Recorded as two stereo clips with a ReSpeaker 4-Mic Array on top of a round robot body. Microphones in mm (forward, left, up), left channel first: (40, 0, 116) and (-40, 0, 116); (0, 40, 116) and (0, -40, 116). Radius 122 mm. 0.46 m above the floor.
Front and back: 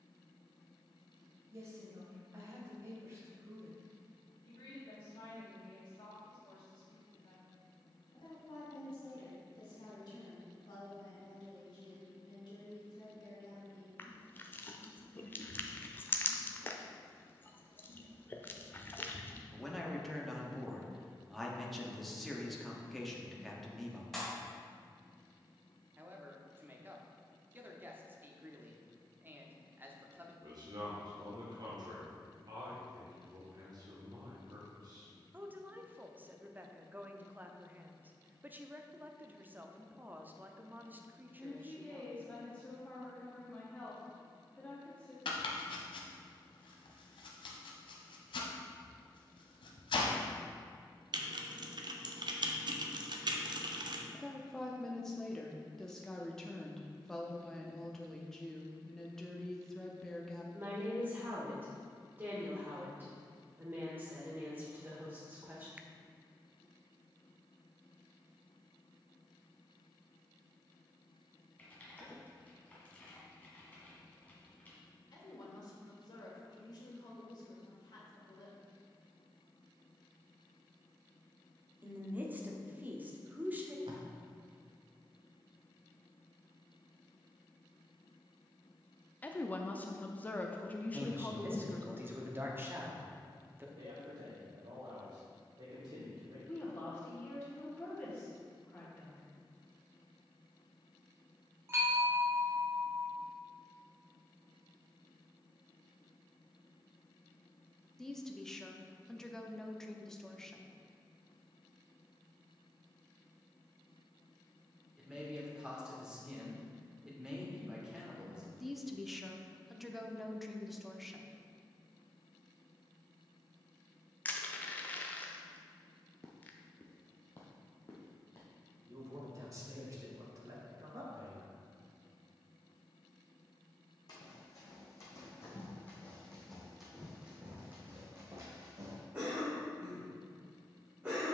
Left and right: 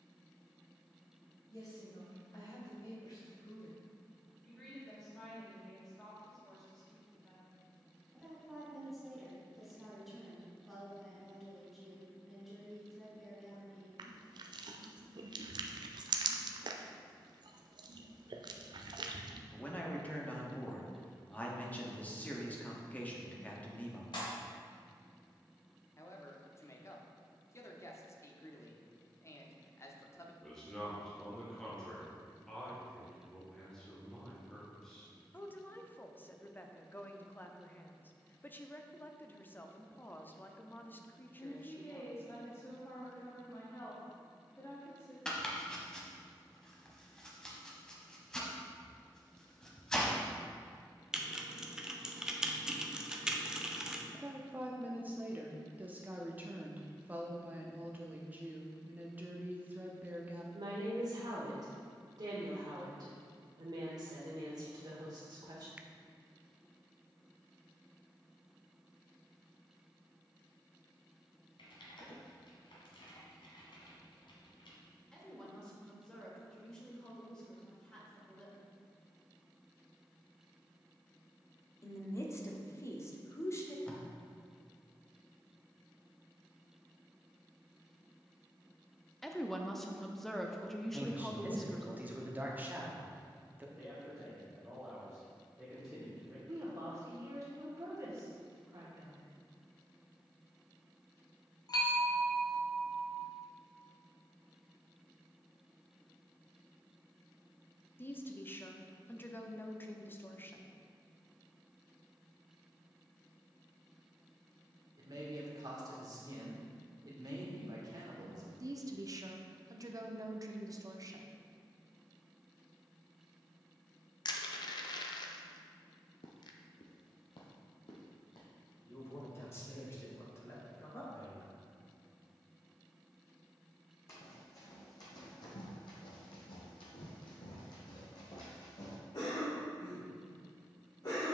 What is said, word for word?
Yes, senor. I have the papers to prove it. He greeted them smilingly and stopped his horse to speak to them. About five minutes later, the scout returned, followed by an elderly Jew in a dirty, threadbare gabardine. When I returned on board, I mentioned the serious complication to Captain Nemo. However, to make up, the other guests ate greedily, and as for Tubbs... Does not. On the contrary, I think it will answer my purpose. Oh, delightful, said Rebecca, going to clap her hands. But she recollected herself and paused like a modest creature. In a few days, I had so far recovered my health that I could sit... About five minutes later, the scout returned, followed by an elderly Jew in a dirty, threadbare gab... My name is Howitt, Daniel Howitt, the man said in answer to the host's question. Everyone must have observed what you usually call the whiskers on cats of the litter. In the midst of the feast, who should... Everyone must have observed what you usually call the whiskers on... These were the dark shadow. The... Day after day, at all hours, they continued to drink... We have lasted years for a purpose, cried Duncan. These, to be sure, undergo no dream distortion. It may be at the cost of his skin. It may be by cannibalism. These, to be sure, undergo no dream distortion. You were downstairs, didn't want to let me come up, eh?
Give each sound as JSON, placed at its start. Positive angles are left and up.
{"t": 1.5, "sound": "a woman speaking", "azimuth_deg": 130, "distance_m": 2.5}
{"t": 4.4, "sound": "a woman speaking", "azimuth_deg": 20, "distance_m": 2.5}
{"t": 8.1, "sound": "a woman speaking", "azimuth_deg": 0, "distance_m": 2.5}
{"t": 14.0, "sound": "crushing", "azimuth_deg": -65, "distance_m": 0.6}
{"t": 19.5, "sound": "a man speaking", "azimuth_deg": 85, "distance_m": 1.4}
{"t": 24.1, "sound": "a pop", "azimuth_deg": 85, "distance_m": 2.0}
{"t": 26.0, "sound": "a man speaking", "azimuth_deg": 125, "distance_m": 1.1}
{"t": 30.4, "sound": "a man speaking", "azimuth_deg": 170, "distance_m": 1.7}
{"t": 35.3, "sound": "a woman speaking", "azimuth_deg": 135, "distance_m": 0.8}
{"t": 41.4, "sound": "a woman speaking", "azimuth_deg": 60, "distance_m": 1.5}
{"t": 45.2, "sound": "chopping", "azimuth_deg": 10, "distance_m": 0.8}
{"t": 51.1, "sound": "typing on a keyboard", "azimuth_deg": -170, "distance_m": 0.8}
{"t": 54.1, "sound": "a woman speaking", "azimuth_deg": -70, "distance_m": 0.9}
{"t": 60.5, "sound": "a woman speaking", "azimuth_deg": -115, "distance_m": 1.6}
{"t": 65.8, "sound": "a finger snap", "azimuth_deg": -140, "distance_m": 0.6}
{"t": 71.6, "sound": "typing on a keyboard", "azimuth_deg": 70, "distance_m": 1.6}
{"t": 75.1, "sound": "a woman speaking", "azimuth_deg": 15, "distance_m": 2.5}
{"t": 81.8, "sound": "a woman speaking", "azimuth_deg": 120, "distance_m": 1.3}
{"t": 83.9, "sound": "tape being pulled", "azimuth_deg": 165, "distance_m": 1.3}
{"t": 89.2, "sound": "a woman speaking", "azimuth_deg": 10, "distance_m": 0.7}
{"t": 90.9, "sound": "a man speaking", "azimuth_deg": -145, "distance_m": 1.5}
{"t": 93.8, "sound": "a man speaking", "azimuth_deg": -175, "distance_m": 2.5}
{"t": 96.5, "sound": "a woman speaking", "azimuth_deg": -60, "distance_m": 2.0}
{"t": 101.7, "sound": "a bell", "azimuth_deg": 125, "distance_m": 1.6}
{"t": 108.0, "sound": "a woman speaking", "azimuth_deg": 75, "distance_m": 0.9}
{"t": 115.0, "sound": "a man speaking", "azimuth_deg": -105, "distance_m": 2.5}
{"t": 118.6, "sound": "a woman speaking", "azimuth_deg": -90, "distance_m": 0.9}
{"t": 124.2, "sound": "crushing", "azimuth_deg": 70, "distance_m": 0.7}
{"t": 126.2, "sound": "footsteps", "azimuth_deg": 80, "distance_m": 0.5}
{"t": 128.9, "sound": "a man speaking", "azimuth_deg": 140, "distance_m": 2.5}
{"t": 134.1, "sound": "running footsteps", "azimuth_deg": 35, "distance_m": 2.0}
{"t": 139.1, "sound": "a cough", "azimuth_deg": 115, "distance_m": 2.0}